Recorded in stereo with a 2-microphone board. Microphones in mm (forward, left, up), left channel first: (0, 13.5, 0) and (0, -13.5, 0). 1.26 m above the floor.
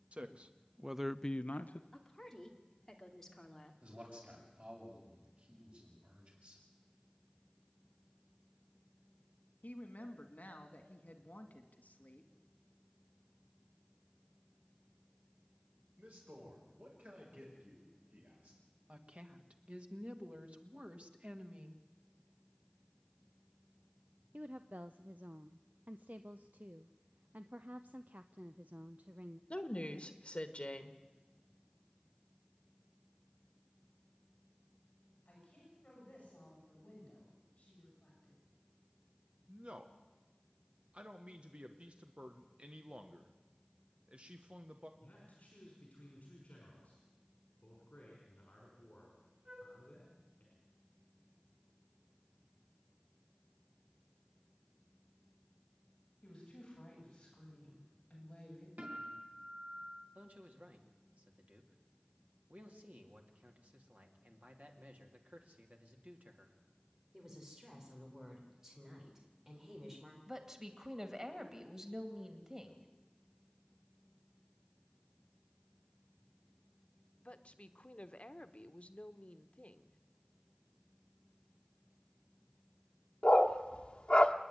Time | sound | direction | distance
0.1 | a man speaking | 50° right (ahead or behind) | 1.5 m
1.9 | a woman speaking | 10° left (ahead or behind) | 2.5 m
3.8 | a man speaking | 60° right (ahead or behind) | 7 m
9.6 | a woman speaking | 80° left | 2 m
16.0 | a man speaking | 75° right (ahead or behind) | 6.5 m
18.9 | a woman speaking | 50° right (ahead or behind) | 1.7 m
24.3 | a woman speaking | 75° right (ahead or behind) | 0.6 m
29.5 | a woman speaking | 45° left (ahead or behind) | 1.1 m
35.2 | a woman speaking | 45° left (ahead or behind) | 10 m
39.5 | a man speaking | 40° right (ahead or behind) | 1.2 m
45.0 | a man speaking | 60° left (ahead or behind) | 5.5 m
49.5 | a flute | 45° right (ahead or behind) | 6.5 m
56.2 | a woman speaking | 25° left (ahead or behind) | 9 m
58.8 | a guitar | 80° right | 4.5 m
60.1 | a man speaking | 70° right (ahead or behind) | 2.5 m
67.1 | a woman speaking | 15° right (ahead or behind) | 4 m
70.3 | a woman speaking | 20° right (ahead or behind) | 2.5 m
77.2 | a woman speaking | 50° left (ahead or behind) | 1.0 m
83.2 | a dog barking | 40° left (ahead or behind) | 1.1 m